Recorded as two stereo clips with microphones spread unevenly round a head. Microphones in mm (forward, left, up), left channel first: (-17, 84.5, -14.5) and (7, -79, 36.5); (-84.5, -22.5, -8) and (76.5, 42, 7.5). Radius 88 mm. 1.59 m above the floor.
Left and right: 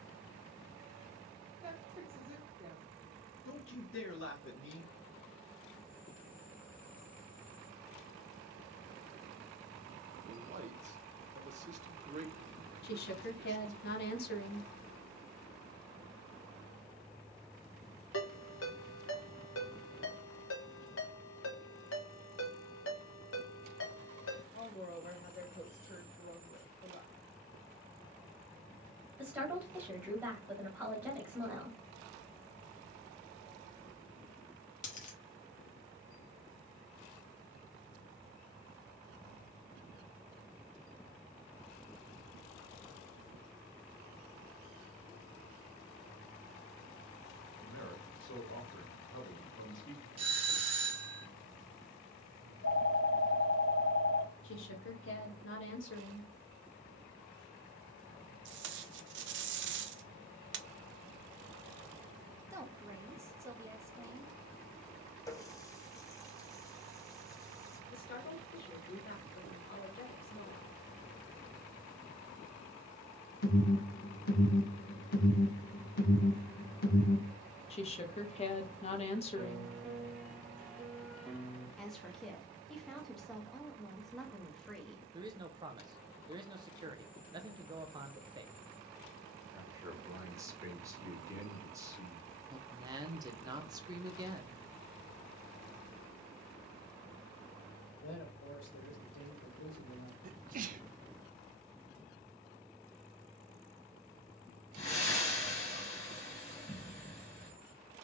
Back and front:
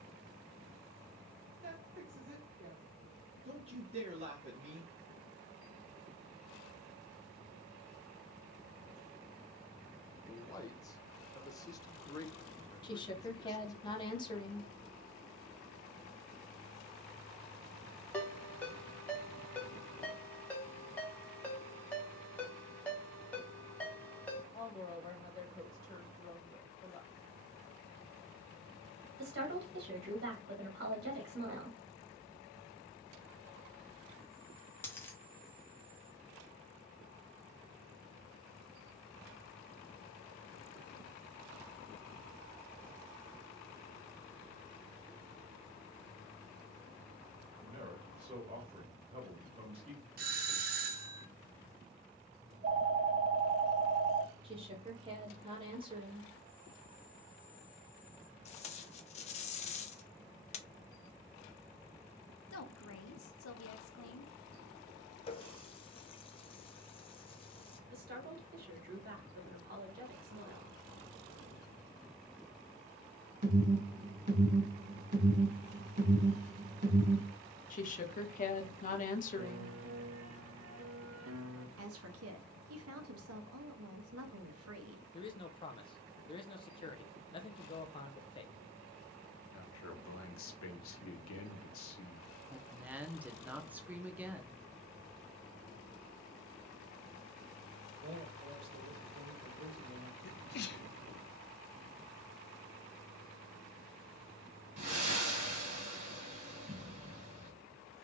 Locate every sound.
1.6 s a woman speaking: 25° right, 1.5 m
3.5 s a man speaking: 75° left, 1.3 m
10.3 s a man speaking: 85° right, 0.6 m
12.8 s a woman speaking: 135° left, 0.9 m
18.1 s a ringtone: 120° left, 1.4 m
24.5 s a woman speaking: 135° left, 2 m
29.2 s a woman speaking: 10° right, 1.6 m
34.8 s a dropped coin: 130° left, 1.0 m
47.6 s a man speaking: 80° left, 2 m
50.2 s a doorbell: 20° right, 0.8 m
52.4 s a phone ringing: 70° left, 1.9 m
54.4 s a woman speaking: 75° left, 0.8 m
58.5 s tape being pulled: 105° right, 0.6 m
62.5 s a woman speaking: 150° right, 0.8 m
65.3 s a running tap: 175° right, 0.6 m
67.9 s a woman speaking: 60° left, 1.7 m
73.4 s an alarm: 70° left, 2.5 m
77.7 s a woman speaking: 155° left, 0.9 m
79.4 s a piano: 15° left, 0.8 m
81.8 s a woman speaking: 10° left, 1.0 m
85.1 s a man speaking: 100° right, 0.6 m
89.5 s a man speaking: 145° right, 1.2 m
92.5 s a woman speaking: 50° right, 0.5 m
98.0 s a man speaking: 75° left, 2 m
100.2 s a sneeze: 130° right, 0.6 m
104.8 s breathing: 40° left, 2 m